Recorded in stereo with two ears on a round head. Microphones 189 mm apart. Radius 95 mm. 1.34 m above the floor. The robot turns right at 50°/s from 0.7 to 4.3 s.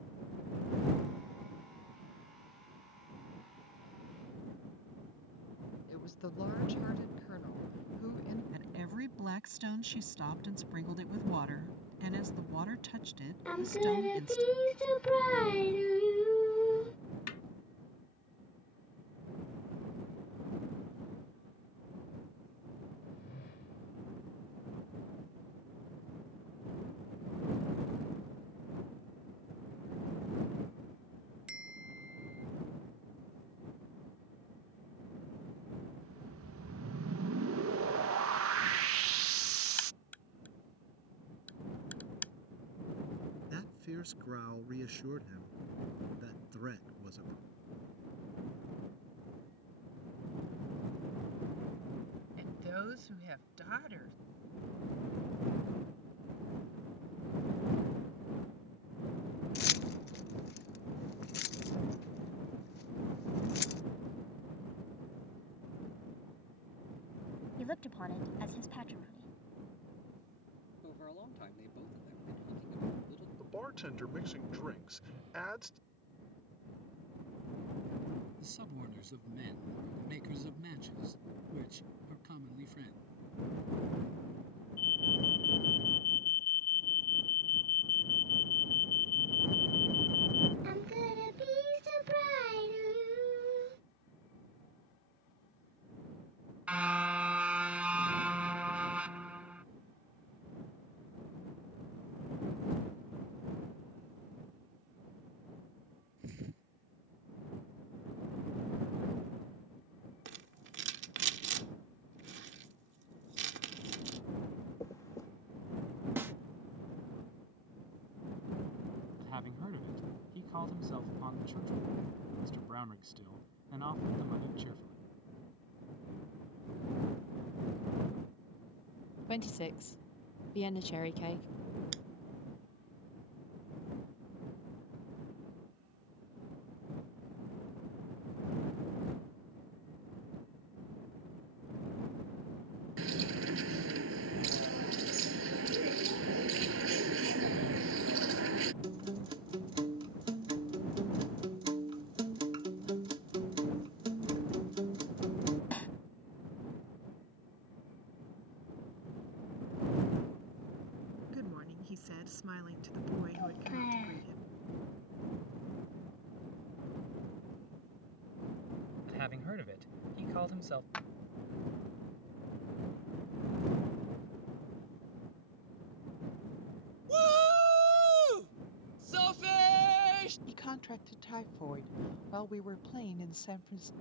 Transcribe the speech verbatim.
It was the large-hearted colonel who, in at every black stone she stopped and sprinkled it with water, and as the water touched it, I'm the stone instantly. That fierce growl reassured him that threat was a And those who have daughters. He looked upon it as his patrimony. Over a long time, they both of them been thinking about little. The bartender mixing drinks adds. The suborners of men were the makers of matches, which are commonly friends. I'm gonna be so bright. Having heard of it, he called himself upon the churchman, Mister Brownrigg still, and offered the money cheerfully. twenty-six. Vienna cherry cake. He said, smiling to the boy who had come up to greet him. Having heard of it, he called himself. Woo! Selfish! He contracted typhoid while we were playing in San Francisco.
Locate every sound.
5.9 s a woman speaking: 65° left (ahead or behind)
8.5 s a woman speaking: 60° right (ahead or behind)
13.4 s singing: 5° left (ahead or behind)
17.3 s a snare drum: 90° left
23.0 s a whoosh: 50° left (ahead or behind)
31.5 s a bell: 5° right (ahead or behind)
36.0 s a whoosh: 70° right (ahead or behind)
39.8 s a crack: 10° left (ahead or behind)
43.5 s a man speaking: 50° right (ahead or behind)
52.4 s a woman speaking: 55° right (ahead or behind)
59.5 s keys jangling: 50° left (ahead or behind)
67.6 s a woman speaking: 5° left (ahead or behind)
70.8 s a man speaking: 45° left (ahead or behind)
73.4 s a man speaking: centre (ahead or behind)
74.8 s a whoosh: 30° right (ahead or behind)
78.4 s a man speaking: 45° right (ahead or behind)
84.8 s an alarm: 80° left
90.6 s singing: 50° right (ahead or behind)
96.7 s a car horn: 5° right (ahead or behind)
106.2 s a thud: 60° right (ahead or behind)
110.2 s a rattle: 60° right (ahead or behind)
114.8 s a dropped coin: 15° left (ahead or behind)
116.2 s a snare drum: 10° right (ahead or behind)
119.2 s a man speaking: 20° right (ahead or behind)
129.3 s a woman speaking: 25° left (ahead or behind)
131.9 s scissors: 65° right (ahead or behind)
143.0 s a bird: 65° right (ahead or behind)
148.8 s a guitar: 25° right (ahead or behind)
155.7 s a snare drum: 10° left (ahead or behind)
161.3 s a woman speaking: 75° right (ahead or behind)
163.3 s a child speaking: 40° left (ahead or behind)
169.1 s a man speaking: 50° right (ahead or behind)
170.9 s a clap: 5° left (ahead or behind)
177.1 s a shout: 65° right (ahead or behind)
180.5 s a woman speaking: 20° left (ahead or behind)